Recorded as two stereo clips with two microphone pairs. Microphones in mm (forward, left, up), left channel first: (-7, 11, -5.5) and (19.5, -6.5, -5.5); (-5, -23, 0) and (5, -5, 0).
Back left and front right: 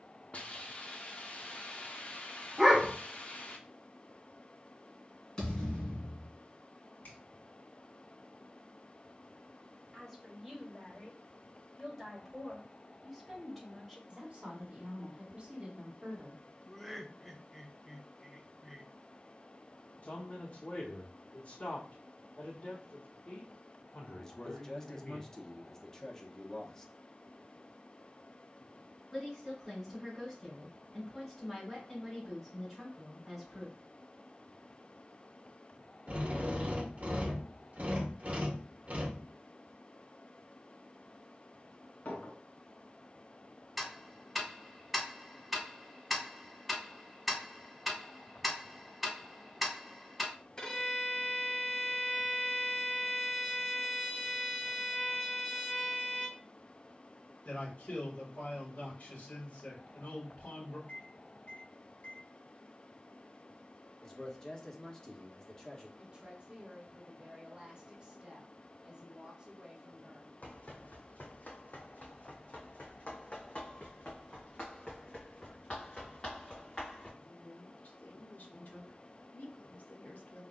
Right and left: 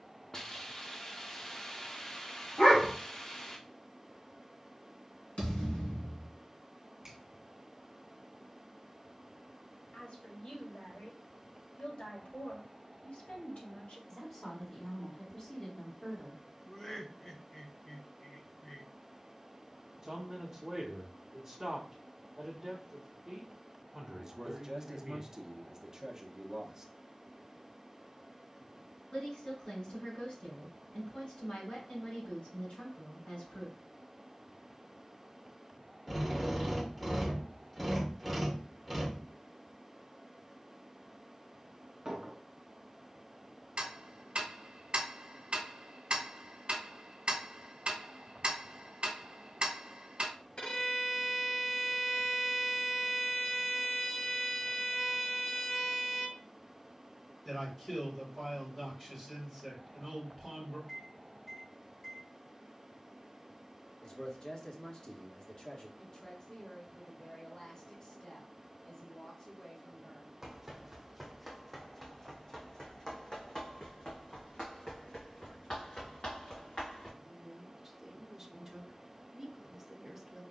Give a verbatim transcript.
As for you, Larry, you'll die poor. You spend too much. Zep saw that the animal had proceeded no further. Some minutes later, it stopped at a depth of eight hundred It's worth just as much to you as the treasure you lost. Liddy still clings to her ghost theory and points to my wet and muddy boots in the trunk room as proof. That I killed a vile, noxious insect, an old pawnbroker. Is worth just as much to you as the treasure. He treads the earth with a very elastic step as he walks away from her. The image the Englishman took, equal as the nearest living.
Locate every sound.
0.3 s a hiss: 175° right, 0.7 m
2.6 s a dog barking: 115° right, 1.4 m
5.4 s a thud: 145° right, 3 m
7.0 s a finger snap: 130° left, 1.9 m
9.9 s a woman speaking: 125° right, 2 m
14.1 s a woman speaking: 75° right, 1.5 m
16.7 s laughter: 125° right, 0.7 m
20.0 s a man speaking: 135° left, 1.1 m
24.2 s a man speaking: 90° left, 0.7 m
29.1 s a woman speaking: 120° right, 3 m
36.1 s a drill: 30° right, 0.9 m
42.0 s a clink: 125° left, 1.6 m
43.8 s ticking: 55° left, 0.7 m
50.6 s a violin: 145° right, 0.8 m
57.5 s a man speaking: straight behind, 2 m
60.9 s a microwave: 175° left, 1.4 m
64.0 s a man speaking: 150° right, 1.2 m
66.0 s a woman speaking: 75° right, 1.3 m
70.4 s running footsteps: 130° left, 1.3 m; by 77.1 s 145° right, 3.5 m
77.2 s a woman speaking: 140° left, 1.2 m